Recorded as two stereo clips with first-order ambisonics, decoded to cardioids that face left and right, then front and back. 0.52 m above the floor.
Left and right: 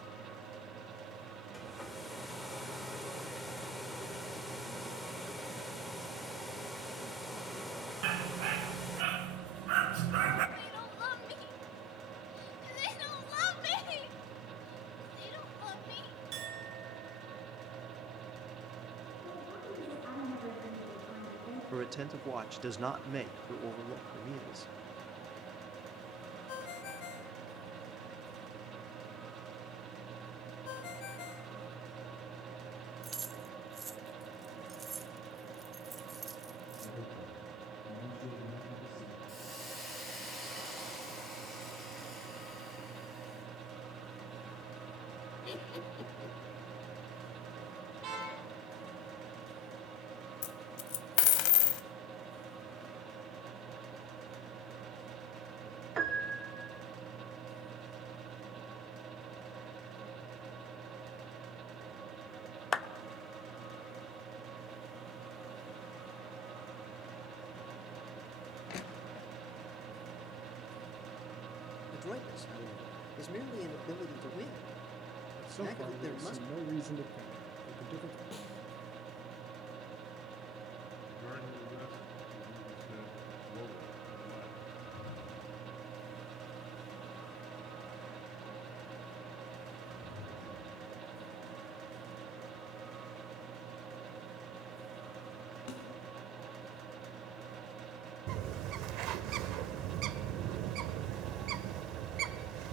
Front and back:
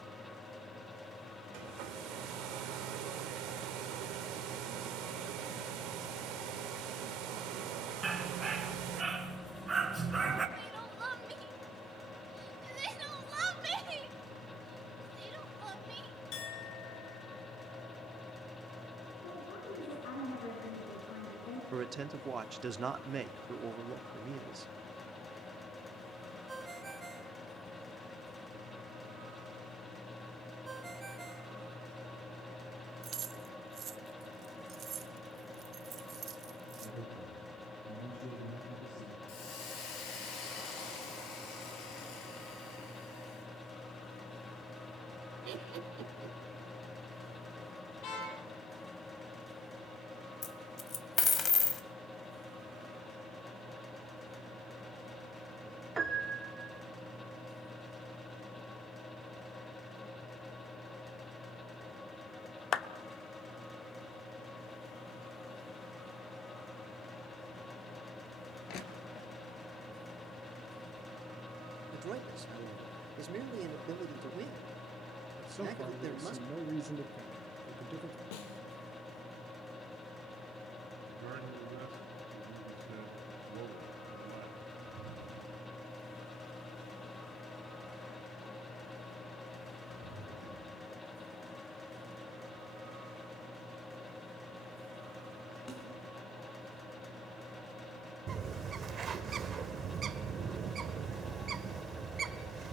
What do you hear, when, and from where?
1.5 s a hair dryer: 175° left, 1.0 m
8.0 s a dog barking: 105° right, 1.9 m
10.6 s crying: 105° left, 0.7 m
16.3 s a clink: 45° right, 3.5 m
19.2 s a woman speaking: 5° left, 7 m
21.7 s a man speaking: 135° right, 0.7 m
26.5 s a ringtone: 105° left, 1.1 m
33.0 s keys jangling: 145° right, 0.6 m
36.8 s a man speaking: 30° left, 8 m
39.3 s a hiss: 15° left, 6 m
45.5 s laughter: 140° left, 4 m
48.0 s a car horn: 35° right, 9.5 m
50.4 s a dropped coin: 65° left, 1.1 m
56.0 s a piano: 115° right, 1.3 m
62.7 s a clap: 30° left, 0.7 m
68.7 s crushing: 45° left, 1.9 m
71.9 s a man speaking: 165° left, 1.4 m
75.4 s a man speaking: 110° right, 0.8 m
78.3 s a snare drum: 10° left, 2.5 m
81.1 s a man speaking: 145° left, 4 m
84.8 s a whoosh: 125° left, 5.5 m
89.8 s a whoosh: 45° left, 9.5 m
95.7 s a snare drum: 80° left, 4 m
98.3 s a bird: 115° right, 1.0 m